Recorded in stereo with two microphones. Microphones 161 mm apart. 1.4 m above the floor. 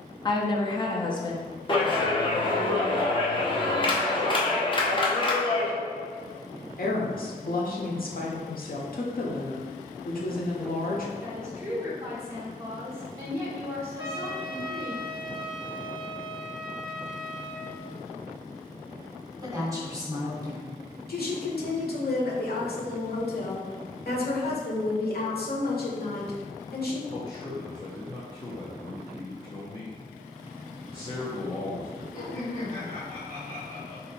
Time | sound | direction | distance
0.2 | a woman speaking | 30° left (ahead or behind) | 0.6 m
1.7 | a clap | 30° left (ahead or behind) | 0.6 m
6.8 | a woman speaking | 65° left (ahead or behind) | 0.7 m
11.2 | a woman speaking | 15° right (ahead or behind) | 0.6 m
14.0 | a trumpet | 30° right (ahead or behind) | 0.9 m
19.4 | a woman speaking | 20° right (ahead or behind) | 1.1 m
21.1 | a woman speaking | 75° left (ahead or behind) | 0.8 m
27.1 | a man speaking | 25° left (ahead or behind) | 0.5 m
32.1 | laughter | 60° left (ahead or behind) | 1.9 m